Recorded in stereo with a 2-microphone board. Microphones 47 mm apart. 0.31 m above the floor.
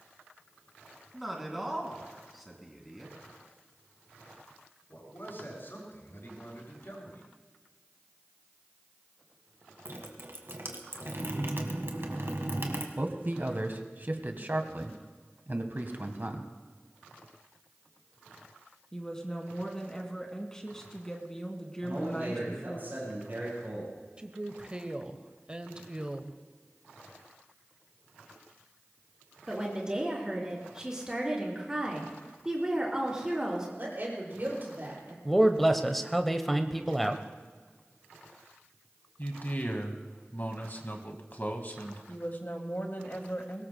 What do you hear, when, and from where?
1.1 s a man speaking: centre (ahead or behind), 3 m
4.9 s a man speaking: 55° left (ahead or behind), 5.5 m
9.8 s dripping: 60° right (ahead or behind), 1.7 m
13.0 s a man speaking: 45° right (ahead or behind), 1.5 m
18.9 s a woman speaking: 15° left (ahead or behind), 2.5 m
21.8 s a man speaking: 45° right (ahead or behind), 8.5 m
24.2 s a woman speaking: 20° right (ahead or behind), 1.0 m
29.5 s a woman speaking: 15° right (ahead or behind), 4 m
33.8 s a woman speaking: 45° right (ahead or behind), 7 m
35.2 s a man speaking: 5° left (ahead or behind), 1.1 m
39.2 s a man speaking: 45° left (ahead or behind), 1.8 m
42.1 s a woman speaking: 45° left (ahead or behind), 2.0 m